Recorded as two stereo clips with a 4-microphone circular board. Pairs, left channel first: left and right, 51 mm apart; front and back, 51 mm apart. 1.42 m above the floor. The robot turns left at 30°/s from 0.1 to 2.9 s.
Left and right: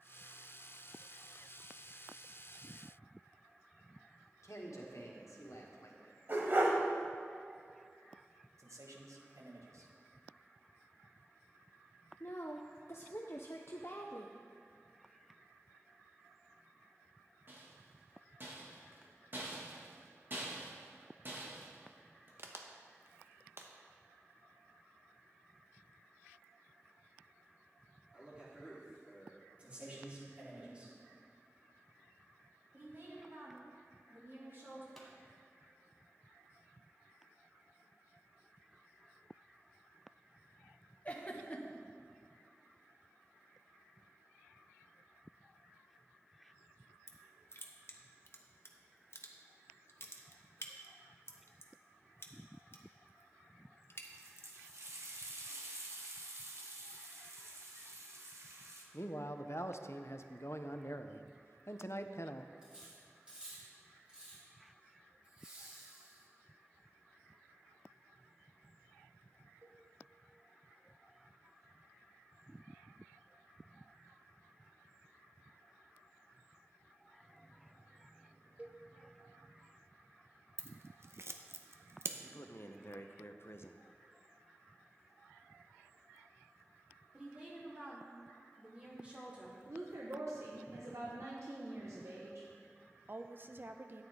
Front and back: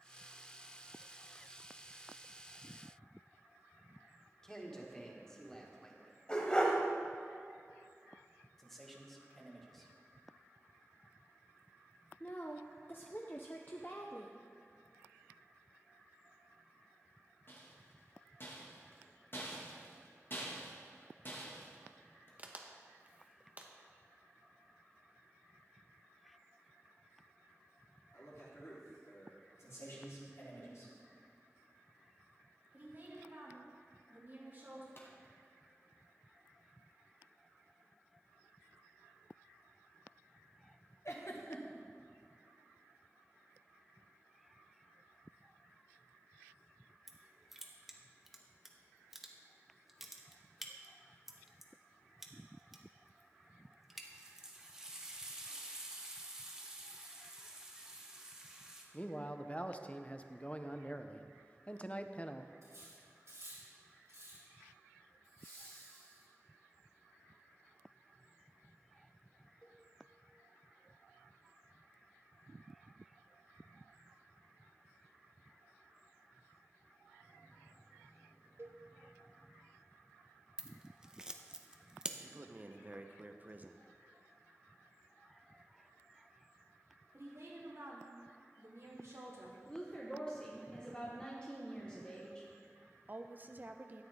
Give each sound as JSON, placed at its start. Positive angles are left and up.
{"t": 4.4, "sound": "a man speaking", "azimuth_deg": 80, "distance_m": 1.7}
{"t": 6.3, "sound": "a dog barking", "azimuth_deg": -60, "distance_m": 1.6}
{"t": 8.6, "sound": "a man speaking", "azimuth_deg": -85, "distance_m": 1.4}
{"t": 12.2, "sound": "a woman speaking", "azimuth_deg": 55, "distance_m": 0.6}
{"t": 17.5, "sound": "a rattle", "azimuth_deg": -45, "distance_m": 1.8}
{"t": 22.4, "sound": "a crack", "azimuth_deg": -120, "distance_m": 0.9}
{"t": 28.1, "sound": "a man speaking", "azimuth_deg": -20, "distance_m": 3.5}
{"t": 29.6, "sound": "a man speaking", "azimuth_deg": -25, "distance_m": 3.5}
{"t": 32.7, "sound": "a woman speaking", "azimuth_deg": -130, "distance_m": 2.5}
{"t": 35.0, "sound": "a pop", "azimuth_deg": 10, "distance_m": 1.9}
{"t": 41.0, "sound": "a giggle", "azimuth_deg": 30, "distance_m": 1.1}
{"t": 47.1, "sound": "crushing", "azimuth_deg": 95, "distance_m": 0.9}
{"t": 54.0, "sound": "a running tap", "azimuth_deg": -100, "distance_m": 1.3}
{"t": 58.9, "sound": "a man speaking", "azimuth_deg": 65, "distance_m": 0.5}
{"t": 62.6, "sound": "cutlery clinking", "azimuth_deg": -165, "distance_m": 4.0}
{"t": 65.2, "sound": "laughter", "azimuth_deg": -25, "distance_m": 3.5}
{"t": 69.6, "sound": "a cowbell", "azimuth_deg": -65, "distance_m": 1.5}
{"t": 77.2, "sound": "footsteps", "azimuth_deg": -80, "distance_m": 4.5}
{"t": 78.6, "sound": "a cowbell", "azimuth_deg": -150, "distance_m": 0.5}
{"t": 80.6, "sound": "scissors", "azimuth_deg": -105, "distance_m": 0.7}
{"t": 82.2, "sound": "a man speaking", "azimuth_deg": 125, "distance_m": 0.7}
{"t": 87.1, "sound": "a woman speaking", "azimuth_deg": -155, "distance_m": 3.0}
{"t": 89.7, "sound": "a woman speaking", "azimuth_deg": -70, "distance_m": 1.1}
{"t": 93.1, "sound": "a woman speaking", "azimuth_deg": -130, "distance_m": 0.6}